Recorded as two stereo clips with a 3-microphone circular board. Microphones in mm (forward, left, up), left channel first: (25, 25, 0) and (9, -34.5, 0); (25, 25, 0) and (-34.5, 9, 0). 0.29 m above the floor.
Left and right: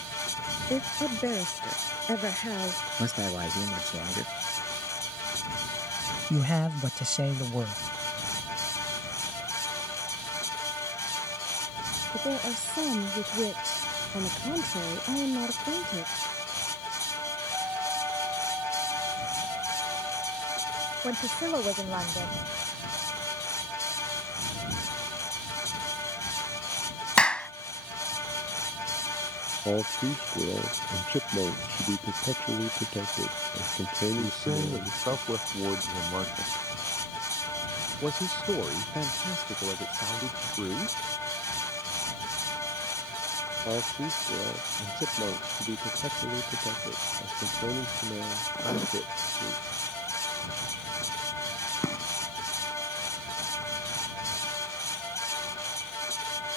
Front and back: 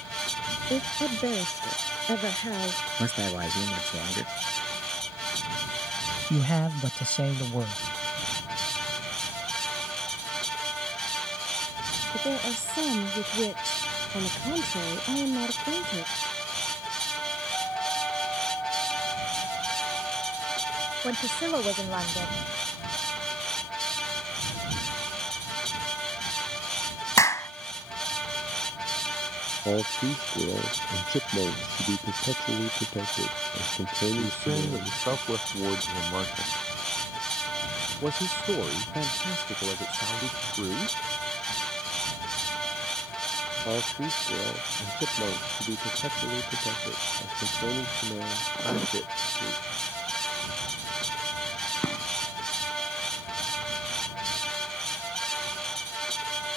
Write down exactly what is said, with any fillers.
If a barrister ever has... Must I lie you much longer? You have but to say the word. But there are some with which, on the contrary, I am not acquainted. When Priscilla was in London, all tree squirrels and chipmunks should be perpetually protected as containing sin of the southwest wards of a market. Was his story fantastical as it sounded true? All tree squirrels and chipmunks should be perpetually protected as containing sin unfit fruit.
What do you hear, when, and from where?
0.7 s a woman speaking: 20° left; by 2.9 s 40° left
3.0 s a man speaking: 110° right
6.3 s a man speaking: 35° right
12.1 s a woman speaking: 125° right
17.5 s a flute: 55° right
21.0 s a woman speaking: 110° right
27.2 s a clap: 5° left
29.6 s a man speaking: 20° left
34.2 s a man speaking: 115° right
38.0 s a man speaking: 140° left
43.6 s a man speaking: 105° right
48.5 s writing: 95° left
51.8 s a gunshot: 65° left